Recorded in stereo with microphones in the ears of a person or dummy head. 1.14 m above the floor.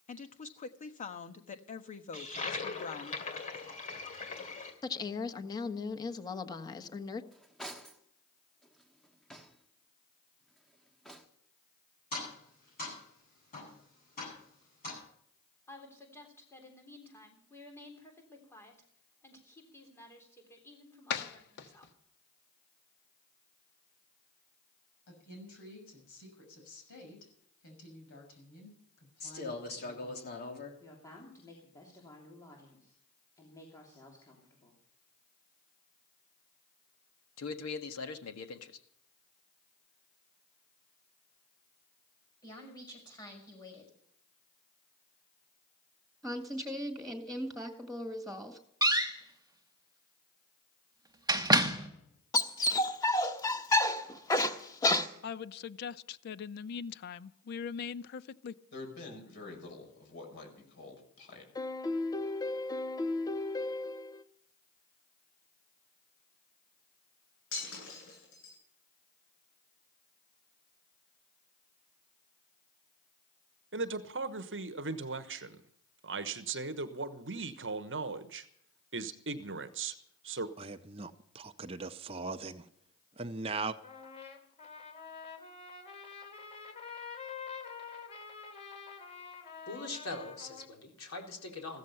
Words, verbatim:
and it was quickly found that every vote was for Brown. Such airs are now known as lullabies or nurse. I would suggest that in the meantime we remain perfectly quiet and to keep these matters secret even from Oliver himself. Of intrigues and secrets of state, continued D'Artagnan. Still, the struggle was not over. We are bound to make the best of our little audience and make ourselves comfortable. Two or three of these letters may be of interest. Beyond reach of time, he waited. Concentrated and implacable resolve. I would suggest that in the meantime, we remain perfectly... There had been very little of what might be called piety. In the topography of intellection, I should say that what we call knowledge is ignorance. Sir, I have not pocketed a farthing, and now... Foolish fellow, says Wendy, tried to stick it on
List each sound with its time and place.
0.1 s a woman speaking: 40° left (ahead or behind), 1.2 m
2.1 s a toilet flushing: 40° left (ahead or behind), 2.5 m
4.8 s a woman speaking: 20° left (ahead or behind), 1.3 m
7.3 s cutlery clinking: centre (ahead or behind), 1.4 m
12.1 s tapping: 45° left (ahead or behind), 9.5 m
15.7 s a woman speaking: 15° left (ahead or behind), 3.5 m
21.1 s a door slam: 60° left (ahead or behind), 1.5 m
25.1 s a woman speaking: 70° left (ahead or behind), 6 m
29.2 s a man speaking: 50° left (ahead or behind), 3 m
30.8 s a woman speaking: 20° left (ahead or behind), 3 m
37.4 s a man speaking: 85° left, 1.6 m
42.4 s a woman speaking: 20° left (ahead or behind), 5.5 m
46.2 s a woman speaking: centre (ahead or behind), 1.8 m
48.8 s a door slam: 20° right (ahead or behind), 1.0 m
52.3 s a dog barking: 15° left (ahead or behind), 1.0 m
55.2 s a woman speaking: 55° left (ahead or behind), 0.7 m
58.7 s a man speaking: 60° left (ahead or behind), 5.5 m
61.5 s a piano: 20° left (ahead or behind), 0.7 m
67.5 s breaking glass: 80° left, 9 m
73.7 s a man speaking: 55° right (ahead or behind), 1.1 m
80.6 s a man speaking: 25° right (ahead or behind), 0.6 m
83.8 s a trumpet: 35° left (ahead or behind), 2.5 m
89.7 s a man speaking: 80° left, 4 m